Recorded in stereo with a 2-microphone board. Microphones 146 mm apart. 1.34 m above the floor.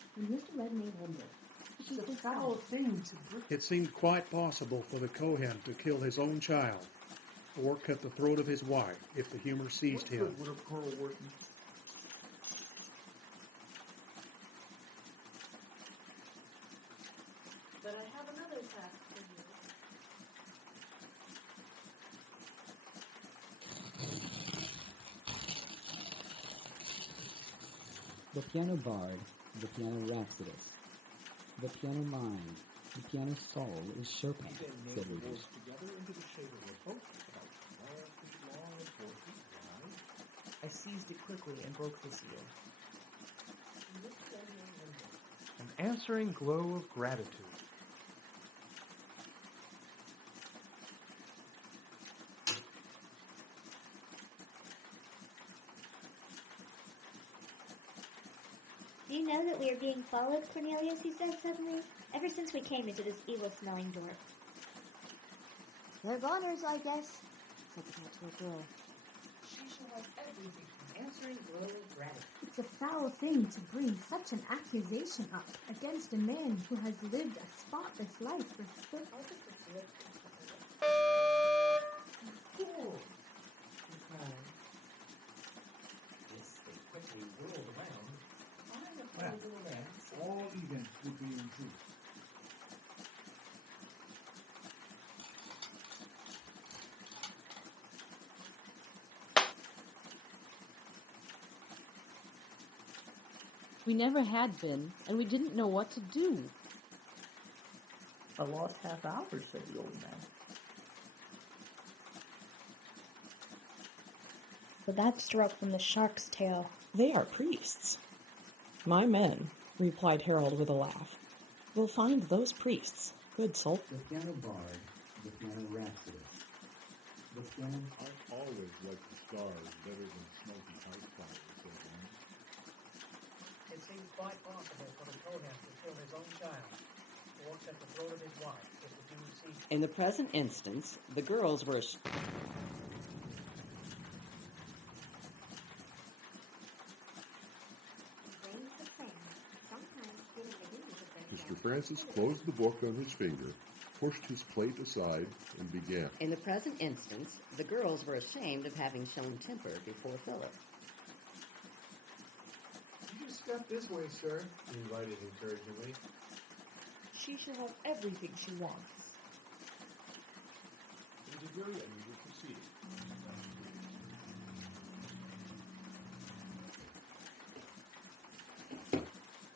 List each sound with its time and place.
0.2 s a woman speaking: 10° left (ahead or behind), 1.5 m
1.8 s a woman speaking: 25° right (ahead or behind), 2.5 m
3.5 s a man speaking: 75° left (ahead or behind), 0.7 m
9.9 s a man speaking: 25° right (ahead or behind), 1.1 m
11.4 s a dropped coin: 10° left (ahead or behind), 4 m
17.8 s a woman speaking: 15° left (ahead or behind), 5 m
23.6 s tearing paper: 35° right (ahead or behind), 0.7 m
28.3 s a man speaking: 35° right (ahead or behind), 0.7 m
34.5 s a man speaking: 45° right (ahead or behind), 1.5 m
40.6 s a woman speaking: 15° left (ahead or behind), 1.2 m
43.9 s a woman speaking: 5° right (ahead or behind), 5.5 m
45.6 s a man speaking: 5° left (ahead or behind), 0.9 m
52.5 s a snare drum: 25° left (ahead or behind), 4 m
59.1 s a woman speaking: 50° left (ahead or behind), 1.1 m
66.0 s a woman speaking: 25° left (ahead or behind), 0.6 m
69.4 s a woman speaking: centre (ahead or behind), 5.5 m
70.8 s a man speaking: 75° right (ahead or behind), 2.5 m
72.4 s a woman speaking: 20° left (ahead or behind), 0.9 m
79.1 s a woman speaking: 15° right (ahead or behind), 2.5 m
80.8 s an alarm: centre (ahead or behind), 1.4 m
82.2 s a woman speaking: 20° right (ahead or behind), 2.5 m
86.3 s a man speaking: 40° right (ahead or behind), 3 m
89.2 s a man speaking: 50° right (ahead or behind), 2 m
95.2 s cutlery clinking: 35° right (ahead or behind), 3 m
99.4 s breaking glass: 5° left (ahead or behind), 0.5 m
103.9 s a woman speaking: 30° left (ahead or behind), 0.5 m
108.4 s a man speaking: 15° right (ahead or behind), 1.1 m
114.9 s a woman speaking: 50° left (ahead or behind), 0.6 m
116.9 s a woman speaking: 45° right (ahead or behind), 0.5 m
123.9 s a man speaking: 10° right (ahead or behind), 3.5 m
128.0 s a man speaking: 65° right (ahead or behind), 1.3 m
133.7 s a man speaking: 5° right (ahead or behind), 5.5 m
139.7 s a woman speaking: 40° left (ahead or behind), 0.7 m
142.1 s an explosion: 5° left (ahead or behind), 0.5 m
148.2 s a woman speaking: 15° right (ahead or behind), 2 m
151.3 s a man speaking: 75° right (ahead or behind), 0.9 m
156.2 s a woman speaking: 60° left (ahead or behind), 0.7 m
163.1 s a man speaking: 5° right (ahead or behind), 5 m
167.1 s a woman speaking: 55° right (ahead or behind), 1.0 m
171.3 s a man speaking: 40° right (ahead or behind), 1.4 m
172.8 s a dropped coin: 25° left (ahead or behind), 4 m
176.8 s a drawer: 70° right (ahead or behind), 1.8 m